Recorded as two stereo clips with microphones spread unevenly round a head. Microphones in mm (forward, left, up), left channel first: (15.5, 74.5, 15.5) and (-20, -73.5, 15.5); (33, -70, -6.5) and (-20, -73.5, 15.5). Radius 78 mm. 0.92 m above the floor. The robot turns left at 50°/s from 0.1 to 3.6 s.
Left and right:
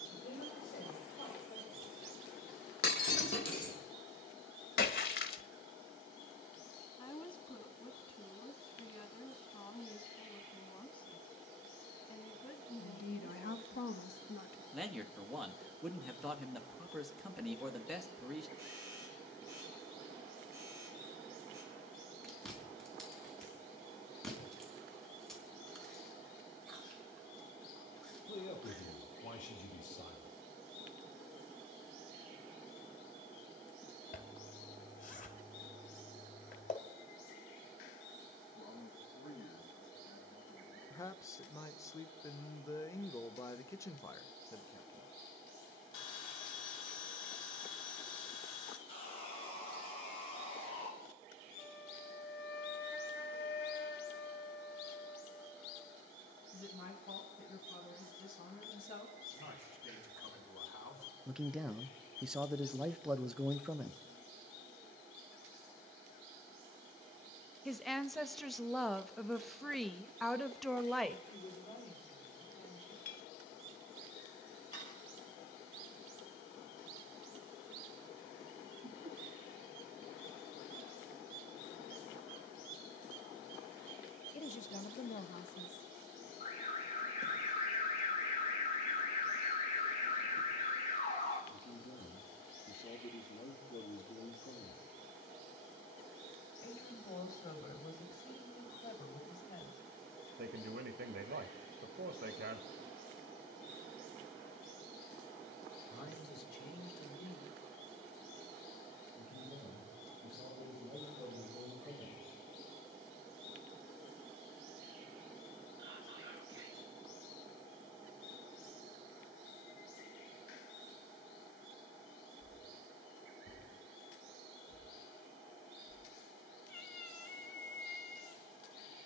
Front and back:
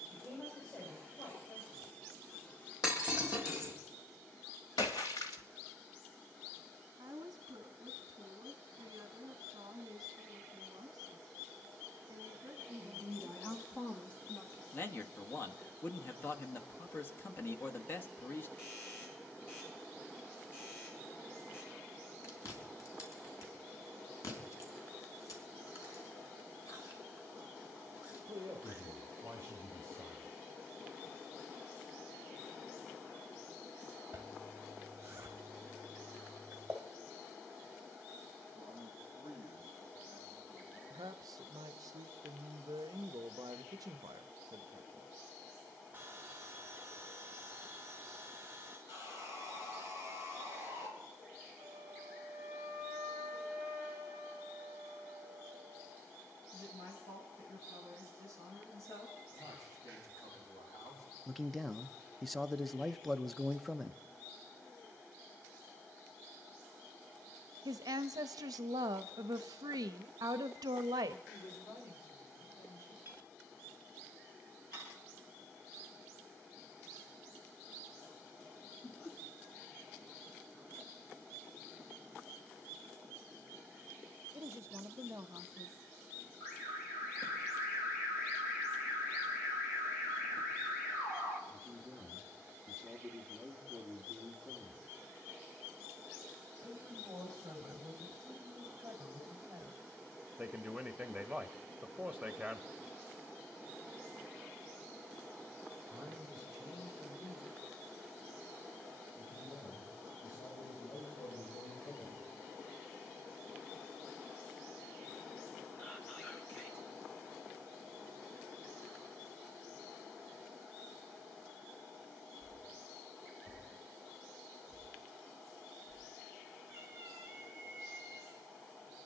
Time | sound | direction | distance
0.1 | a woman speaking | 130° left | 4.5 m
2.8 | breaking glass | 55° left | 4.5 m
4.8 | a splash | 55° left | 1.2 m
7.0 | a woman speaking | 135° left | 1.7 m
12.8 | a woman speaking | 70° left | 1.3 m
14.7 | a man speaking | 15° right | 1.4 m
18.6 | a doorbell | 35° right | 8 m
22.2 | chewing | 10° right | 4 m
28.3 | a man speaking | 110° left | 1.9 m
34.1 | a zipper | 120° left | 2.0 m
38.5 | a man speaking | 40° left | 7.5 m
40.9 | a man speaking | 145° left | 0.6 m
45.9 | a bell | 105° left | 2.5 m
48.9 | sawing | 20° left | 5 m
51.6 | a flute | 100° left | 1.3 m
56.5 | a woman speaking | 45° left | 6 m
59.3 | a man speaking | 60° left | 6 m
61.3 | a man speaking | 20° right | 0.6 m
67.7 | a woman speaking | 165° left | 0.7 m
71.3 | a woman speaking | 25° left | 3.5 m
73.0 | a clink | 100° left | 0.8 m
74.7 | a camera shutter | 15° left | 7.5 m
78.8 | laughter | 30° right | 2.5 m
84.3 | a woman speaking | 110° left | 0.6 m
86.4 | an alarm | 40° left | 2.5 m
91.5 | a man speaking | 80° left | 1.9 m
96.6 | a woman speaking | 110° left | 3.5 m
100.4 | a man speaking | 90° right | 0.9 m
105.9 | a man speaking | 90° left | 4 m
109.2 | a man speaking | 15° right | 5.5 m
115.8 | whispering | 40° right | 5 m
122.4 | a whoosh | 25° left | 7.5 m
126.7 | a cat meowing | 95° left | 4 m